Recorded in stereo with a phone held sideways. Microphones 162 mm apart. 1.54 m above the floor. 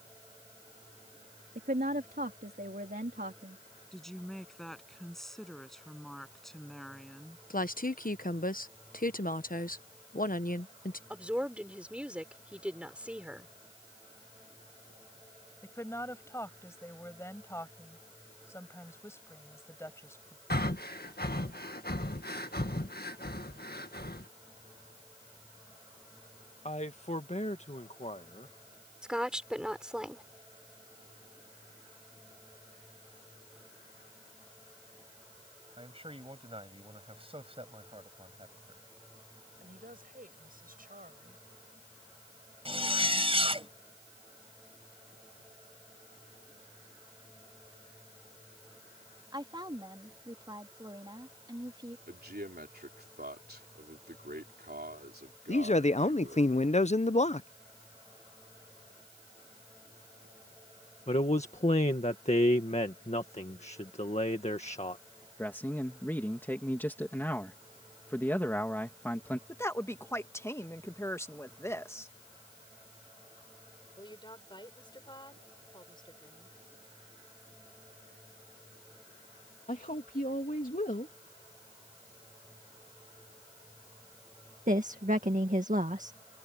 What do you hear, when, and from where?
1.6 s a woman speaking: 80° right
3.9 s a woman speaking: centre (ahead or behind)
7.5 s a woman speaking: 65° left (ahead or behind)
11.1 s a woman speaking: 10° right (ahead or behind)
15.6 s a woman speaking: 15° left (ahead or behind)
20.5 s breathing: 85° left
26.6 s a man speaking: 45° left (ahead or behind)
29.0 s a woman speaking: 5° right (ahead or behind)
35.8 s a man speaking: 35° right (ahead or behind)
39.6 s a woman speaking: 65° right (ahead or behind)
42.6 s a zipper: 40° right (ahead or behind)
49.3 s a woman speaking: 30° right (ahead or behind)
52.1 s a man speaking: 85° right
55.5 s a man speaking: 45° left (ahead or behind)
61.1 s a man speaking: 45° left (ahead or behind)
65.4 s a man speaking: 10° left (ahead or behind)
69.5 s a woman speaking: 15° left (ahead or behind)
74.0 s a woman speaking: 30° left (ahead or behind)
79.7 s a woman speaking: 60° left (ahead or behind)
84.7 s a woman speaking: 55° right (ahead or behind)